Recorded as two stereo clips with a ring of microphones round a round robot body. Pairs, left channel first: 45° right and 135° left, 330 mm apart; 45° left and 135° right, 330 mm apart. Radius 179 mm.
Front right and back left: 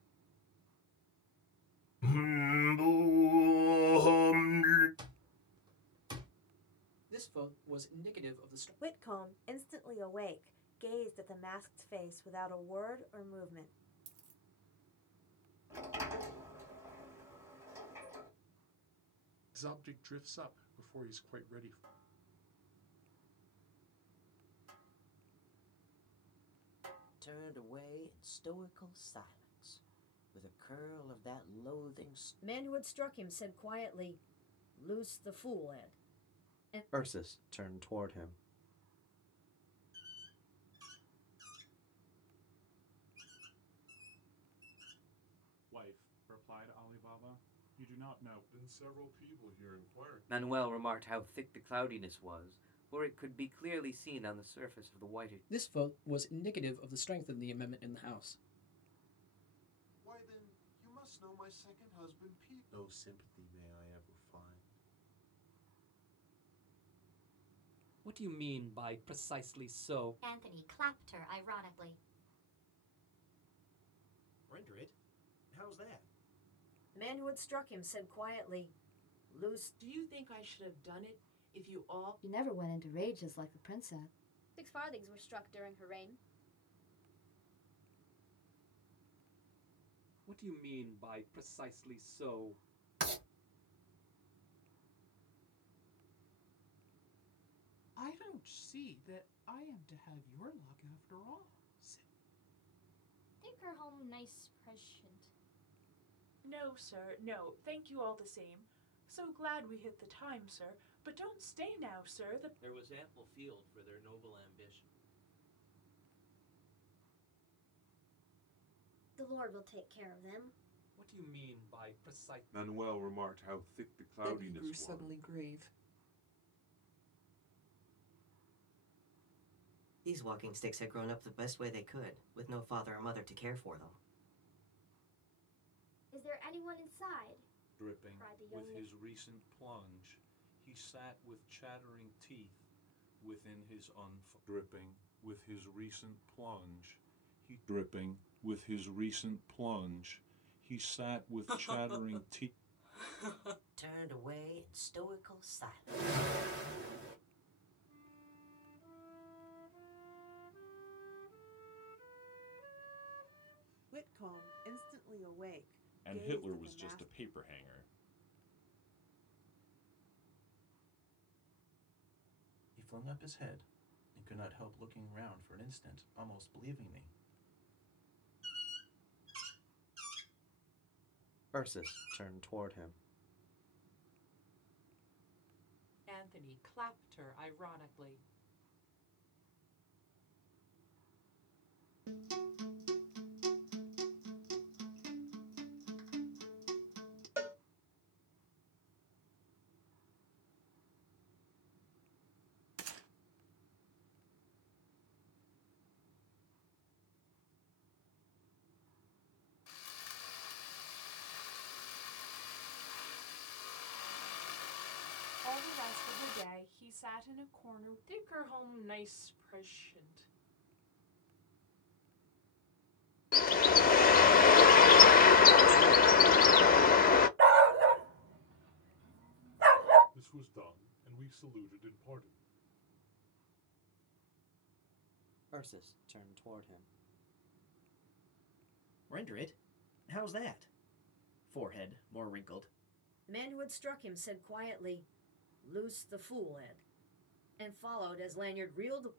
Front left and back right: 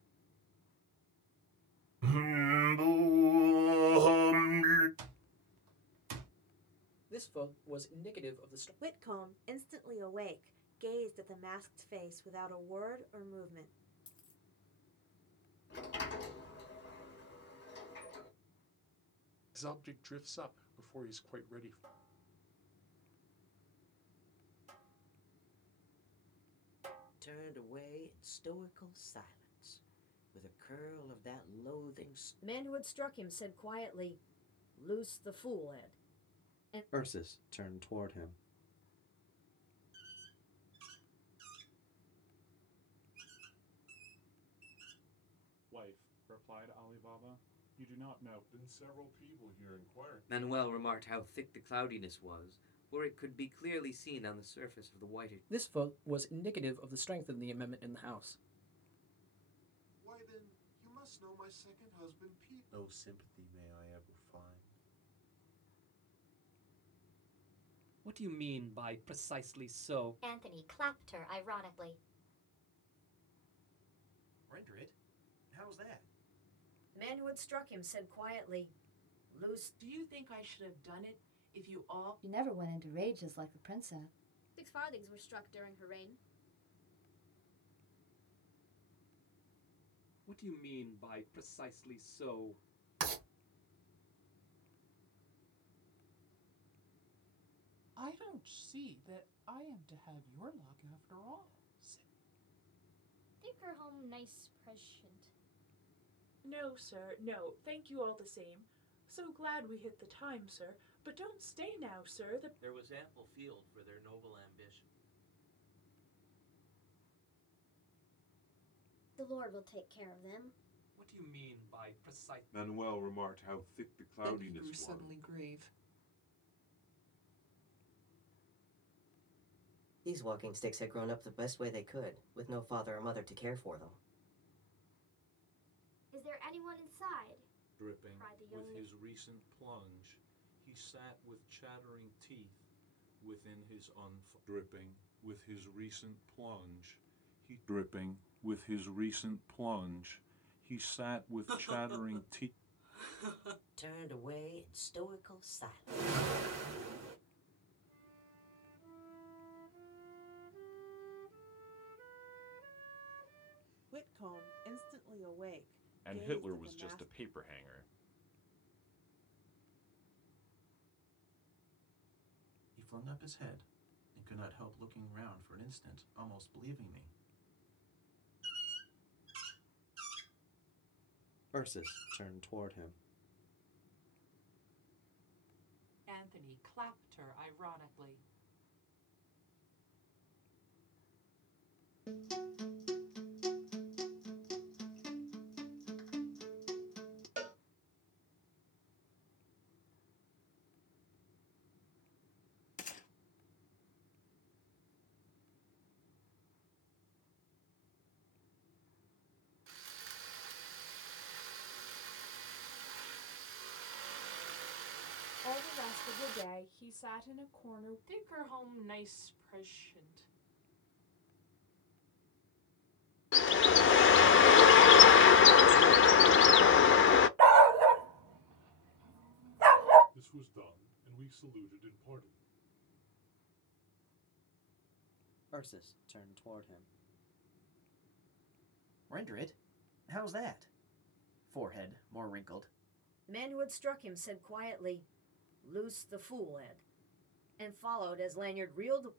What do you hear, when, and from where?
2.0 s singing: 110° right, 1.0 m
5.0 s an alarm clock: 150° right, 1.1 m
7.1 s a man speaking: 130° left, 1.8 m
8.8 s a woman speaking: 120° right, 1.1 m
14.1 s a dropped coin: 120° left, 1.0 m
15.7 s a sliding door: 60° left, 1.5 m
19.6 s a man speaking: 135° left, 1.0 m
21.8 s a cupboard door: 160° left, 2.0 m
27.2 s a woman speaking: 20° left, 0.8 m
32.4 s a woman speaking: straight ahead, 0.8 m
36.9 s a man speaking: 40° left, 0.7 m
39.9 s a squeak: 150° right, 1.1 m
45.7 s a man speaking: 160° left, 1.1 m
48.5 s a man speaking: 115° left, 1.6 m
50.3 s a man speaking: 55° left, 0.9 m
55.5 s a man speaking: 60° right, 0.8 m
60.0 s a man speaking: 140° right, 3 m
62.7 s a man speaking: straight behind, 1.8 m
68.0 s a man speaking: 175° right, 0.7 m
70.2 s a woman speaking: 135° left, 1.8 m
74.5 s a man speaking: 110° right, 1.5 m
77.0 s a woman speaking: 130° right, 2.5 m
79.8 s a woman speaking: 155° right, 2.5 m
82.2 s a woman speaking: 90° right, 1.0 m
84.6 s a woman speaking: 40° left, 1.0 m
90.3 s a man speaking: 90° left, 0.9 m
93.0 s writing: 165° right, 2.5 m
98.0 s a woman speaking: 70° right, 0.9 m
103.4 s a woman speaking: 90° right, 1.2 m
106.4 s a woman speaking: 150° left, 1.7 m
112.6 s a man speaking: 165° right, 3 m
119.2 s a woman speaking: 115° left, 1.4 m
121.0 s a man speaking: 150° right, 2 m
122.5 s a man speaking: 95° left, 1.0 m
124.2 s a woman speaking: 145° right, 1.4 m
130.1 s a man speaking: 150° left, 1.6 m
136.1 s a woman speaking: 120° right, 3 m
137.8 s a man speaking: 130° right, 1.3 m
144.5 s a man speaking: 145° right, 1.1 m
147.7 s a man speaking: 150° left, 0.8 m
151.5 s laughter: 135° right, 1.4 m
153.8 s a woman speaking: 115° left, 1.8 m
155.9 s a whoosh: 170° right, 1.9 m
157.9 s a flute: 150° right, 3 m
163.9 s a woman speaking: 170° left, 0.9 m
166.1 s a man speaking: 35° right, 0.8 m
172.8 s a man speaking: 165° right, 2 m
178.4 s a squeak: 175° right, 2.5 m
181.5 s a man speaking: 35° left, 0.7 m
186.1 s a woman speaking: 135° right, 1.4 m
192.1 s a guitar: 130° left, 1.1 m
197.4 s a cowbell: 155° right, 1.3 m
202.8 s a gunshot: 105° left, 0.7 m
209.7 s sawing: 85° right, 0.6 m
215.4 s a woman speaking: 120° left, 1.6 m
218.1 s a woman speaking: 160° right, 3 m
223.3 s a bird: 10° left, 0.5 m
227.4 s a dog barking: 170° right, 0.8 m
230.1 s a man speaking: 150° right, 2.0 m
235.5 s a man speaking: 90° left, 0.7 m
239.1 s a man speaking: 70° right, 1.1 m
243.3 s a woman speaking: 170° left, 1.5 m